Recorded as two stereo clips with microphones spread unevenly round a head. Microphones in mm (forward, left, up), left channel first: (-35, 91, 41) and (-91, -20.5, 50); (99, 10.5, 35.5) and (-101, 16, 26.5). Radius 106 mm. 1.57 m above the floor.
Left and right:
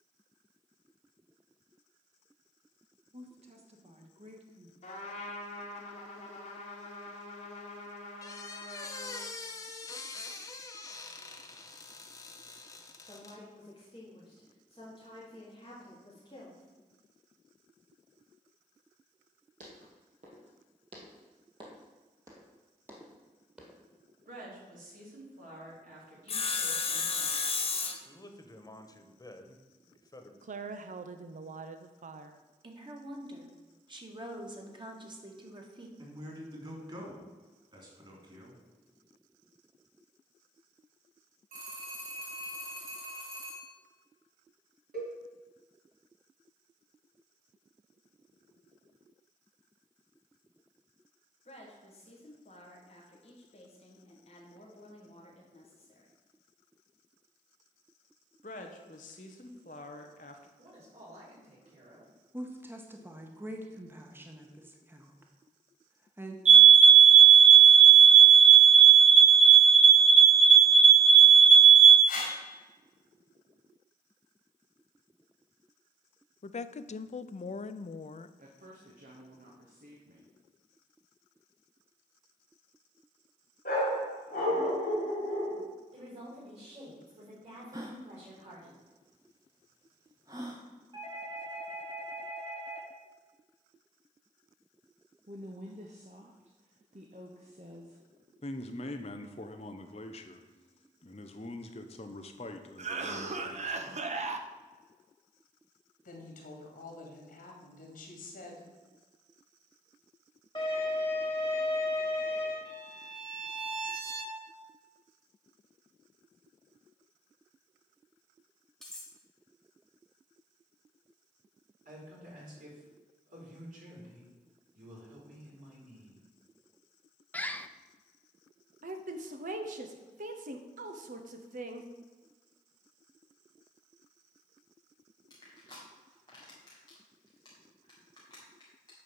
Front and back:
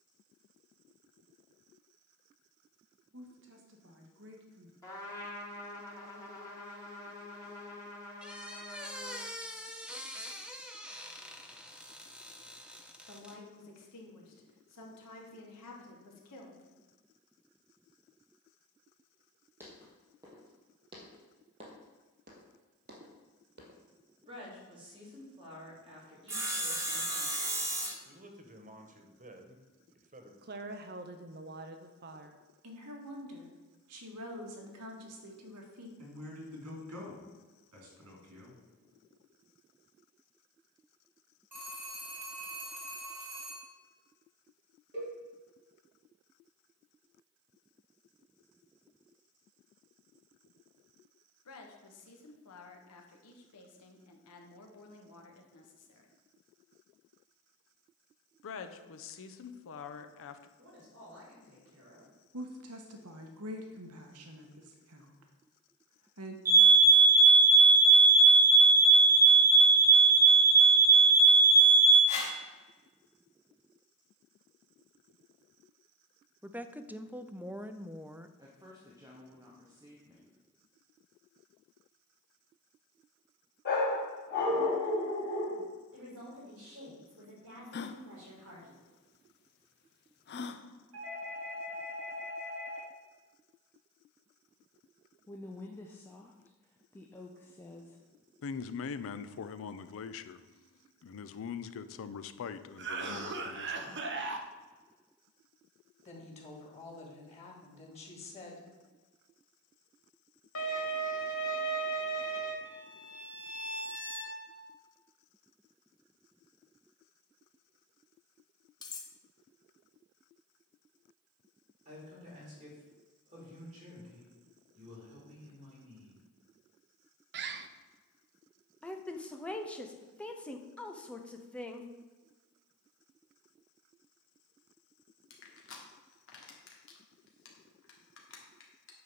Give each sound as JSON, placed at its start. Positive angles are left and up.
{"t": 3.1, "sound": "a woman speaking", "azimuth_deg": -150, "distance_m": 1.5}
{"t": 4.8, "sound": "a trumpet", "azimuth_deg": 65, "distance_m": 1.7}
{"t": 8.2, "sound": "a squeak", "azimuth_deg": 95, "distance_m": 0.5}
{"t": 13.1, "sound": "a woman speaking", "azimuth_deg": -5, "distance_m": 2.0}
{"t": 19.6, "sound": "footsteps", "azimuth_deg": -100, "distance_m": 2.5}
{"t": 24.3, "sound": "a woman speaking", "azimuth_deg": -115, "distance_m": 3.0}
{"t": 26.3, "sound": "sawing", "azimuth_deg": 100, "distance_m": 1.1}
{"t": 28.1, "sound": "a man speaking", "azimuth_deg": 125, "distance_m": 1.2}
{"t": 30.4, "sound": "a woman speaking", "azimuth_deg": -135, "distance_m": 0.5}
{"t": 32.6, "sound": "a woman speaking", "azimuth_deg": -165, "distance_m": 1.8}
{"t": 36.0, "sound": "a man speaking", "azimuth_deg": -170, "distance_m": 3.5}
{"t": 41.5, "sound": "a phone ringing", "azimuth_deg": -100, "distance_m": 3.0}
{"t": 44.9, "sound": "a cowbell", "azimuth_deg": -125, "distance_m": 3.5}
{"t": 51.5, "sound": "a woman speaking", "azimuth_deg": 5, "distance_m": 1.7}
{"t": 58.4, "sound": "a woman speaking", "azimuth_deg": 20, "distance_m": 0.8}
{"t": 60.6, "sound": "a man speaking", "azimuth_deg": -145, "distance_m": 4.5}
{"t": 62.3, "sound": "a woman speaking", "azimuth_deg": 175, "distance_m": 1.0}
{"t": 66.5, "sound": "a fire alarm", "azimuth_deg": -135, "distance_m": 2.5}
{"t": 72.1, "sound": "a whoosh", "azimuth_deg": 50, "distance_m": 3.0}
{"t": 76.4, "sound": "a woman speaking", "azimuth_deg": 95, "distance_m": 0.5}
{"t": 78.4, "sound": "a woman speaking", "azimuth_deg": -105, "distance_m": 1.2}
{"t": 83.7, "sound": "a dog barking", "azimuth_deg": 35, "distance_m": 3.0}
{"t": 85.9, "sound": "a woman speaking", "azimuth_deg": -150, "distance_m": 4.5}
{"t": 87.7, "sound": "a gasp", "azimuth_deg": -45, "distance_m": 0.6}
{"t": 90.9, "sound": "a doorbell", "azimuth_deg": -160, "distance_m": 4.0}
{"t": 95.3, "sound": "a woman speaking", "azimuth_deg": -80, "distance_m": 0.5}
{"t": 98.4, "sound": "a man speaking", "azimuth_deg": 15, "distance_m": 0.6}
{"t": 102.8, "sound": "a cough", "azimuth_deg": -145, "distance_m": 1.1}
{"t": 106.0, "sound": "a woman speaking", "azimuth_deg": 60, "distance_m": 2.5}
{"t": 110.5, "sound": "a violin", "azimuth_deg": -10, "distance_m": 1.7}
{"t": 112.7, "sound": "a violin", "azimuth_deg": -100, "distance_m": 1.3}
{"t": 118.8, "sound": "cutlery clinking", "azimuth_deg": -30, "distance_m": 0.6}
{"t": 121.8, "sound": "a man speaking", "azimuth_deg": -125, "distance_m": 4.5}
{"t": 127.3, "sound": "a bird", "azimuth_deg": 140, "distance_m": 0.6}
{"t": 128.8, "sound": "a woman speaking", "azimuth_deg": -85, "distance_m": 0.9}
{"t": 135.3, "sound": "crushing", "azimuth_deg": -10, "distance_m": 1.7}